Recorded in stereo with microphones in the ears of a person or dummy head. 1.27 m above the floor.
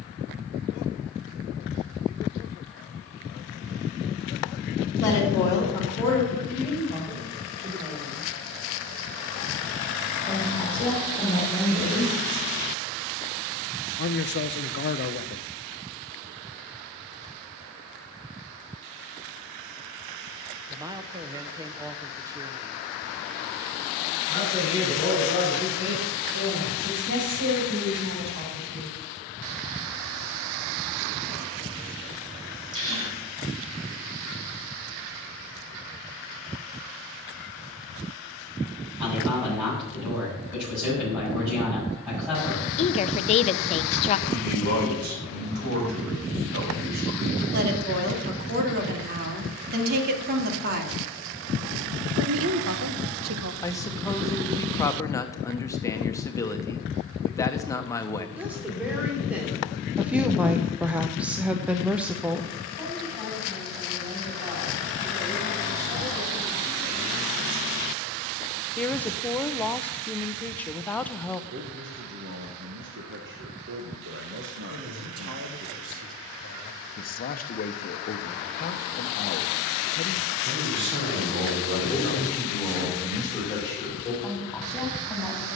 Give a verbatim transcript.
Let it boil for quarter of evening. Then toss it up and let them release. Arm yourselves and guard our weapons. The milestone then came off of the ceiling. It's necessary to use more altitude. Alibaba knocked at the door, which was opened by Morgiana, a clever, eager for David's sake, struck. Delights and torturing darkness. Let it boil for a quarter of an hour, then take it from the fire. What do you mean, Papa? Chico. I suppose it would be proper not to understand your civility, but that is not my way. That's the very thing. A few might, perhaps, have been merciful. Only hard times on the land above, before we have to settle with the inhabitants. Here is a poor, lost human creature without a home. Both Mister Jerome and Mister Heckscher told me that I must not visit the horse. They slashed away for over half an hour. Cutting. As I was saying, old lady, Mister Jerome and Mister Heckscher told me. Then toss it up and let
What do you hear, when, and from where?
5.0 s a woman speaking: 20° left (ahead or behind), 3 m; by 6.2 s 15° left (ahead or behind), 4.5 m
6.3 s a woman speaking: 45° right (ahead or behind), 4 m
10.3 s a woman speaking: 30° left (ahead or behind), 7.5 m
14.0 s a man speaking: 45° left (ahead or behind), 0.5 m
20.7 s a man speaking: 20° right (ahead or behind), 0.9 m
24.3 s a man speaking: 30° left (ahead or behind), 8 m
26.3 s a woman speaking: 60° right (ahead or behind), 5.5 m
32.7 s a gasp: 20° right (ahead or behind), 5.5 m
39.0 s a man speaking: 5° right (ahead or behind), 8.5 m
42.8 s a woman speaking: 40° left (ahead or behind), 0.6 m
44.3 s a man speaking: 75° right (ahead or behind), 5.5 m
47.5 s a woman speaking: 50° right (ahead or behind), 2 m
52.2 s a woman speaking: 75° right (ahead or behind), 1.1 m
53.6 s a man speaking: 10° left (ahead or behind), 1.1 m
58.4 s a woman speaking: 5° right (ahead or behind), 3 m
60.0 s a woman speaking: 5° right (ahead or behind), 0.7 m
62.8 s a woman speaking: 15° right (ahead or behind), 8 m
68.8 s a woman speaking: 5° left (ahead or behind), 0.6 m
71.5 s a man speaking: 60° right (ahead or behind), 1.6 m
74.7 s a man speaking: 70° right (ahead or behind), 2.5 m
77.0 s a man speaking: 35° left (ahead or behind), 0.9 m
80.5 s a man speaking: 55° right (ahead or behind), 3.5 m
81.9 s a man speaking: 20° left (ahead or behind), 6.5 m
84.2 s a woman speaking: 5° left (ahead or behind), 2.5 m